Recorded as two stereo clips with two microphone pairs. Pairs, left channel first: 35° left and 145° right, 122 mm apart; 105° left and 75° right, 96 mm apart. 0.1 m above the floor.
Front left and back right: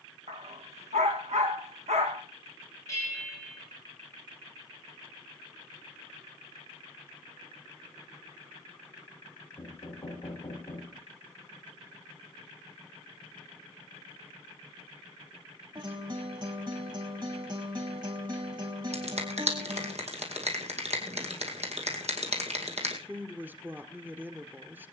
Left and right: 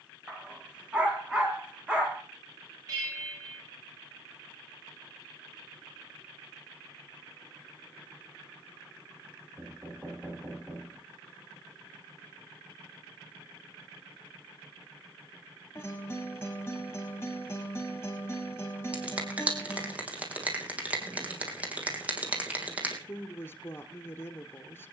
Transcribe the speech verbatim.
Food was brought me at intervals.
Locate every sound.
0.3 s a dog barking: 155° right, 3 m
2.9 s a bell: 25° right, 7.5 m
9.6 s knocking: 5° right, 7 m
15.8 s a guitar: 170° left, 4.5 m
18.9 s a finger snap: 150° right, 3.5 m
23.1 s a woman speaking: 150° left, 1.7 m